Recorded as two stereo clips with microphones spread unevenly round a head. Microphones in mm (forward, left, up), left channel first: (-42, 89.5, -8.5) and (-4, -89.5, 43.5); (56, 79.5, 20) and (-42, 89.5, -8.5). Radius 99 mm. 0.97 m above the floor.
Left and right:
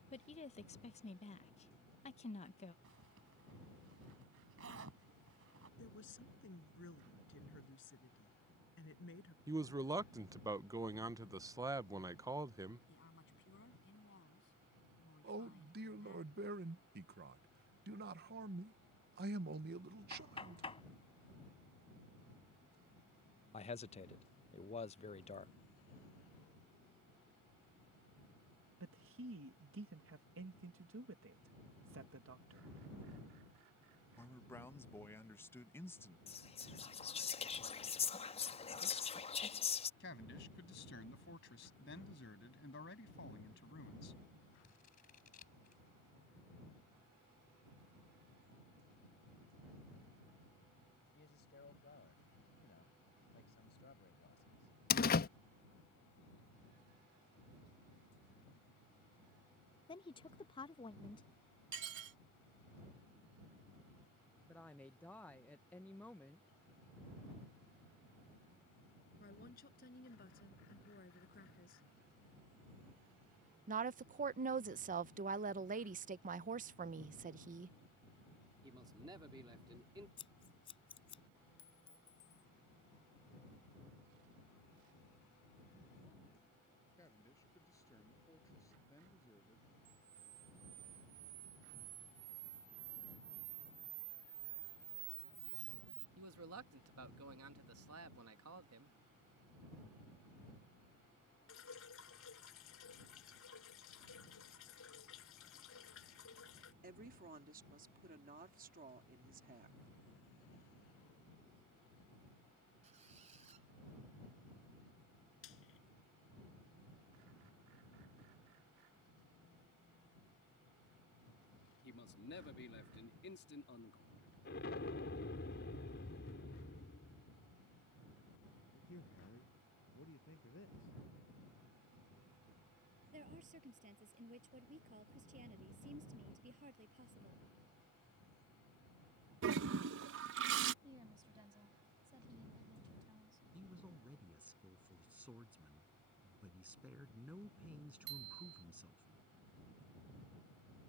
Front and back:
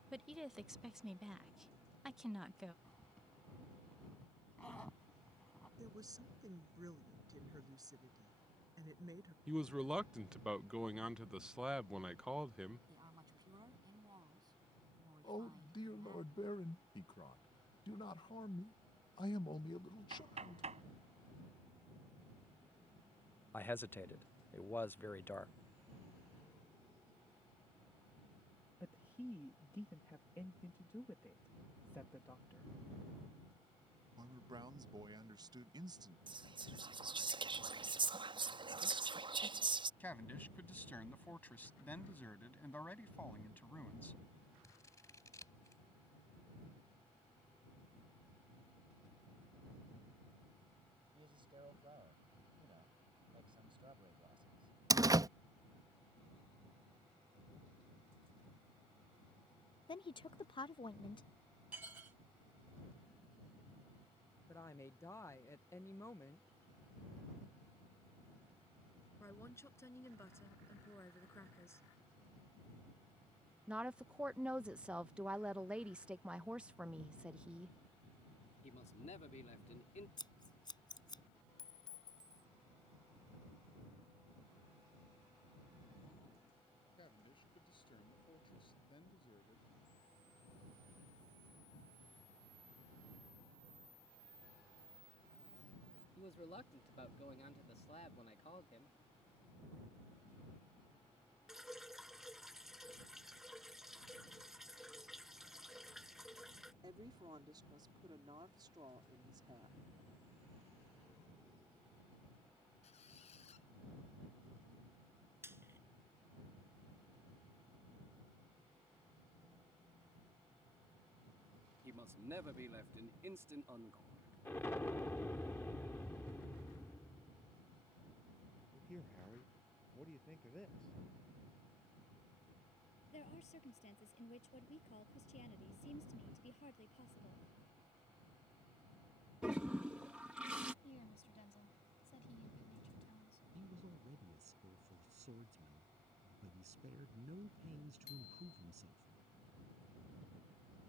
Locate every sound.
0.1 s a woman speaking: 105° left
2.8 s a zipper: 90° right
5.8 s a woman speaking: 120° left
9.5 s a man speaking: 165° right
12.9 s a woman speaking: 125° left
15.2 s a man speaking: 55° right
20.1 s knocking: 165° left
23.5 s a man speaking: 75° left
28.8 s a man speaking: 90° right
34.2 s a man speaking: 165° left
36.3 s whispering: 150° left
40.0 s a man speaking: 65° left
44.6 s scissors: 50° left
51.1 s a man speaking: 135° left
54.9 s a door slam: 125° left
59.9 s a woman speaking: 40° left
61.7 s dishes clattering: 100° right
64.5 s a woman speaking: 60° left
69.2 s a woman speaking: 55° left
73.7 s a woman speaking: 125° right
78.6 s a man speaking: 5° right
80.2 s scissors: 35° left
81.6 s a clink: 75° left
87.0 s a man speaking: 25° left
89.8 s a camera shutter: 100° right
96.2 s a man speaking: 65° right
101.5 s dripping: 85° left
106.8 s a woman speaking: 125° right
112.8 s a squeak: 20° right
115.4 s frying: 105° left
121.8 s a man speaking: 115° left
124.5 s an explosion: 60° left
128.7 s a man speaking: 75° left
133.1 s a woman speaking: 25° right
139.4 s a toilet flushing: 105° right
140.8 s a woman speaking: 5° right
143.5 s a man speaking: 160° right
148.1 s a bicycle bell: 55° right